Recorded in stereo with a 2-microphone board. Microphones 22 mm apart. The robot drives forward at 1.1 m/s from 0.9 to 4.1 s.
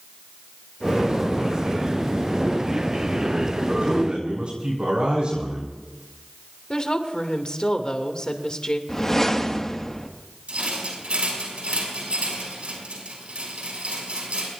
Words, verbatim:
Then we must keep our eyes on him. There's hope for him still, though, said Miss Jade.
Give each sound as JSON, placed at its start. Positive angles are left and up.
{"t": 3.8, "sound": "a man speaking", "side_deg": -55, "distance_m": 9.0}
{"t": 6.7, "sound": "a woman speaking", "side_deg": 45, "distance_m": 2.0}
{"t": 8.9, "sound": "a whoosh", "side_deg": 15, "distance_m": 1.2}
{"t": 10.5, "sound": "a rattle", "side_deg": -85, "distance_m": 5.5}